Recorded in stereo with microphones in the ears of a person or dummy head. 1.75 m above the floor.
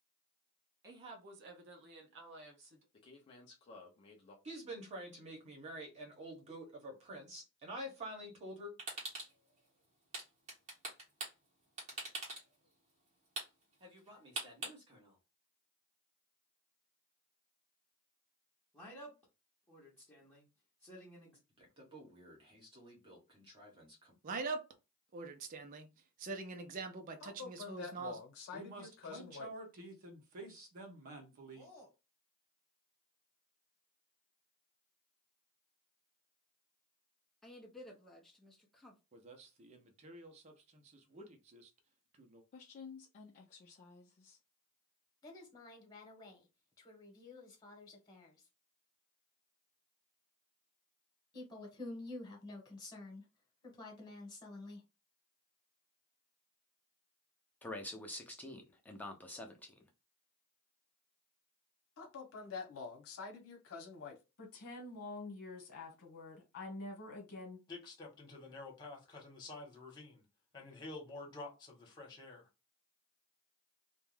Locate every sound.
0.8 s a woman speaking: 15° right (ahead or behind), 0.6 m; by 2.8 s 60° right (ahead or behind), 1.2 m
2.9 s a man speaking: 30° left (ahead or behind), 0.6 m
4.5 s a woman speaking: 35° right (ahead or behind), 0.9 m
8.8 s tapping: 40° right (ahead or behind), 1.0 m
13.8 s a man speaking: 25° right (ahead or behind), 0.7 m
18.7 s a man speaking: 5° left (ahead or behind), 0.8 m
21.5 s a man speaking: 25° right (ahead or behind), 0.9 m
24.2 s a man speaking: 50° right (ahead or behind), 0.6 m
27.2 s a man speaking: 65° left (ahead or behind), 1.1 m
28.5 s a man speaking: 40° right (ahead or behind), 0.6 m
31.5 s a man speaking: 10° left (ahead or behind), 1.3 m
37.4 s a woman speaking: centre (ahead or behind), 0.7 m
39.1 s a man speaking: 40° right (ahead or behind), 0.7 m
42.5 s a woman speaking: 40° left (ahead or behind), 0.5 m
45.2 s a woman speaking: 20° left (ahead or behind), 1.2 m
51.3 s a woman speaking: 20° left (ahead or behind), 1.3 m
57.6 s a man speaking: 10° left (ahead or behind), 0.6 m
62.0 s a man speaking: 75° left (ahead or behind), 1.1 m
64.4 s a woman speaking: 60° left (ahead or behind), 1.3 m
67.7 s a man speaking: 20° left (ahead or behind), 1.2 m